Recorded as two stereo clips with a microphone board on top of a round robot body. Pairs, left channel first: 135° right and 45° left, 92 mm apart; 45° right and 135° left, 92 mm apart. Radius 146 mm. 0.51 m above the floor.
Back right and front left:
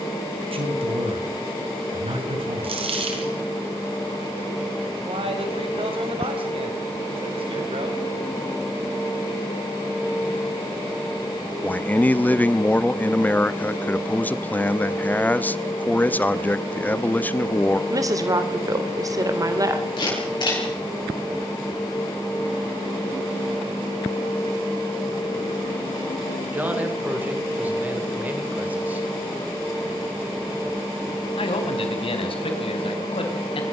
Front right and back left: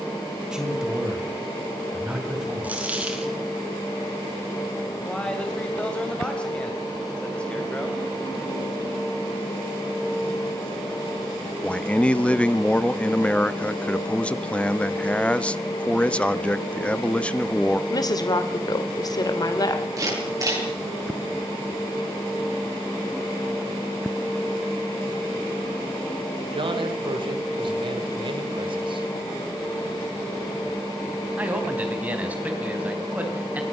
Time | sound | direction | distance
0.5 | a man speaking | 55° left | 5 m
2.6 | a dropped coin | 60° left | 4 m
5.0 | a man speaking | 35° left | 4.5 m
11.6 | a man speaking | 100° right | 1.0 m
17.9 | a woman speaking | straight ahead | 3 m
20.0 | a camera shutter | 175° right | 9 m
26.5 | a man speaking | 115° left | 3.5 m
31.4 | a man speaking | 150° right | 4.5 m